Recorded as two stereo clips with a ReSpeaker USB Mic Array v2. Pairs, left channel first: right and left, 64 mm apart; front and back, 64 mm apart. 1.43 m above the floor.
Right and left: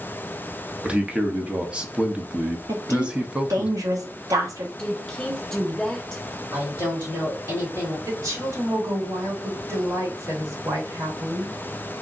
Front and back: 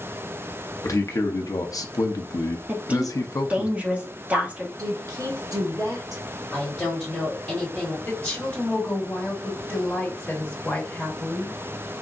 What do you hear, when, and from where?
0.8 s a man speaking: 20° left, 0.7 m
2.7 s a woman speaking: 110° left, 1.0 m
4.8 s a woman speaking: 175° right, 1.9 m
6.5 s a woman speaking: 75° left, 1.6 m
8.1 s a woman speaking: 70° left, 1.8 m